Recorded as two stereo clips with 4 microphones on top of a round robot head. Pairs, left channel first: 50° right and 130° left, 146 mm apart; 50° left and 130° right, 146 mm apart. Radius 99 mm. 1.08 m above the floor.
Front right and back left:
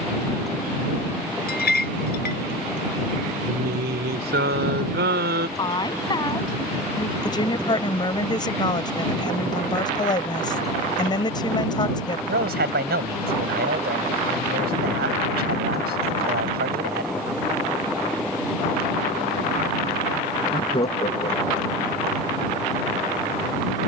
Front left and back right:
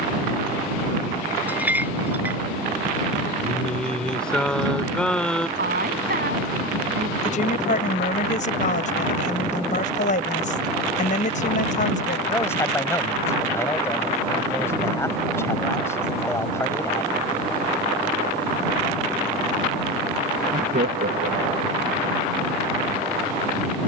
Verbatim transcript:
I found. The junior partner murmured his acknowledgement, accompanied with much politeness, and then the two men talked together. Well, it's had by no means a polite way. There's that. That's how that's just a polite party without it. Okay.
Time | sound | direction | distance
1.5 | a clink | 55° right | ?
3.4 | singing | 135° left | ?
5.6 | a woman speaking | 110° right | ?
7.2 | a woman speaking | 15° left | ?
12.3 | a man speaking | 120° left | ?
20.4 | laughter | 105° right | ?